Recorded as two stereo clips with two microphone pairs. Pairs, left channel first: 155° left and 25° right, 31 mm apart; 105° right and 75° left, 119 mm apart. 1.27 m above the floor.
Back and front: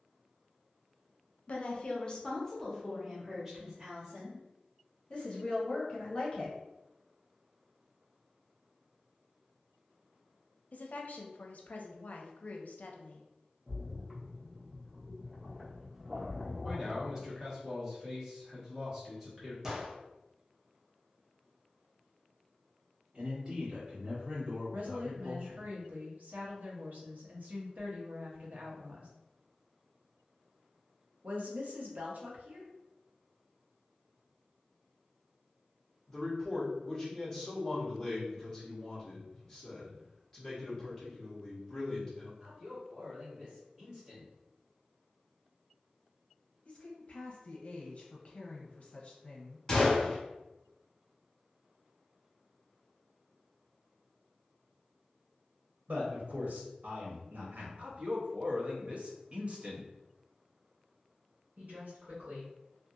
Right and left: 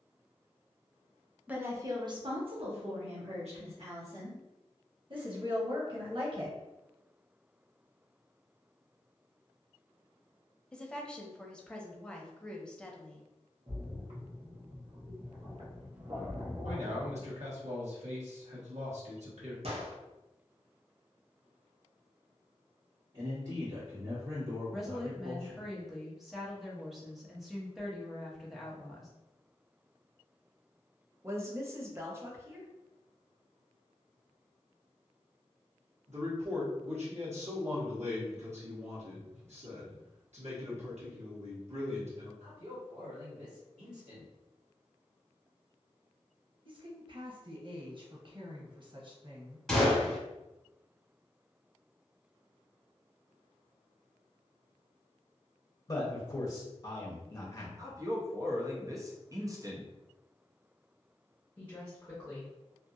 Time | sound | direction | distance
1.5 | a woman speaking | 145° left | 0.6 m
5.1 | a woman speaking | 115° left | 0.9 m
10.7 | a woman speaking | 175° left | 0.5 m
13.7 | a splash | 45° left | 1.1 m
16.6 | a man speaking | 55° left | 1.3 m
19.6 | a gunshot | 55° left | 0.7 m
23.1 | a man speaking | 40° left | 1.4 m
24.7 | a woman speaking | 10° right | 0.8 m
31.2 | a woman speaking | 10° left | 0.8 m
36.1 | a man speaking | 75° left | 1.2 m
42.4 | a man speaking | 45° left | 1.8 m
46.6 | a woman speaking | 120° left | 0.8 m
49.7 | a gunshot | 175° left | 1.2 m
55.9 | a man speaking | 45° right | 0.9 m
57.8 | a man speaking | 20° left | 0.8 m
61.6 | a woman speaking | 30° right | 1.1 m